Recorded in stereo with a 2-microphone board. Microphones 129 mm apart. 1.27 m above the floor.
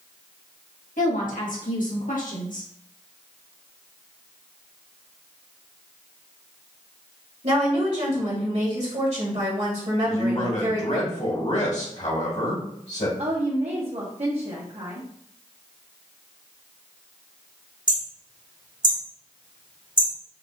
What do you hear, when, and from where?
1.0 s a woman speaking: 75° left (ahead or behind), 1.5 m
7.4 s a woman speaking: 60° right (ahead or behind), 1.5 m
10.1 s a man speaking: 55° left (ahead or behind), 1.8 m
13.2 s a woman speaking: 50° right (ahead or behind), 0.9 m
17.9 s hammering: 35° right (ahead or behind), 1.3 m